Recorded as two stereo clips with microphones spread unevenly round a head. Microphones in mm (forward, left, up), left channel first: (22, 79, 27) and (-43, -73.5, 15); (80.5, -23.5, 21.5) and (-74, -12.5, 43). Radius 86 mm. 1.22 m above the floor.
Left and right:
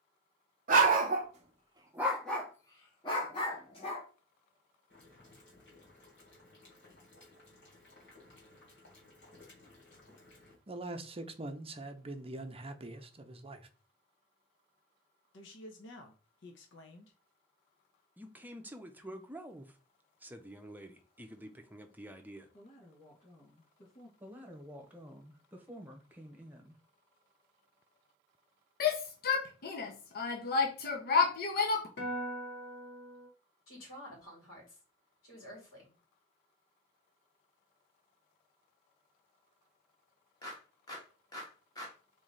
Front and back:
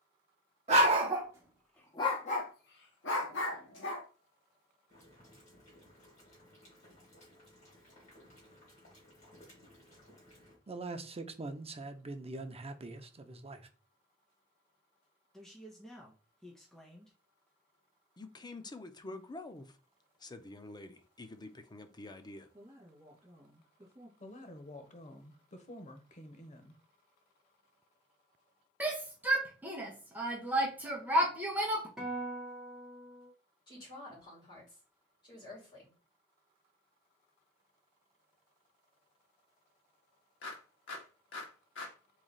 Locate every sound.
0.7 s a dog barking: 150° right, 1.0 m; by 4.0 s 15° left, 1.6 m
4.9 s boiling: 50° left, 2.5 m
10.7 s a man speaking: 140° right, 0.7 m
15.3 s a man speaking: 85° left, 0.8 m
18.2 s a man speaking: 45° right, 0.6 m
22.5 s a woman speaking: 110° left, 2 m
24.2 s a woman speaking: 35° right, 1.1 m
28.8 s a shout: 95° left, 0.9 m
32.0 s a guitar: 90° left, 1.9 m
33.7 s a woman speaking: 60° left, 3 m
40.4 s a clap: straight ahead, 1.3 m